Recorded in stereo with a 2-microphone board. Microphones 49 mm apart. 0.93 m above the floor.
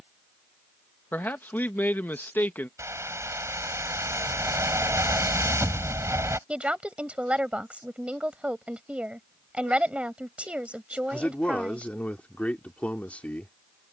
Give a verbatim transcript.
Perhaps we've made a mistake in... He dropped it into a letterbox with mingled hope and fear, and read it now through tears of joy and pride. As it was, and with great diplomacy,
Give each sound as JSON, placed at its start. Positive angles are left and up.
{"t": 1.1, "sound": "a man speaking", "side_deg": 40}
{"t": 2.8, "sound": "a whoosh", "side_deg": -80}
{"t": 6.5, "sound": "a woman speaking", "side_deg": -25}
{"t": 11.1, "sound": "a man speaking", "side_deg": 30}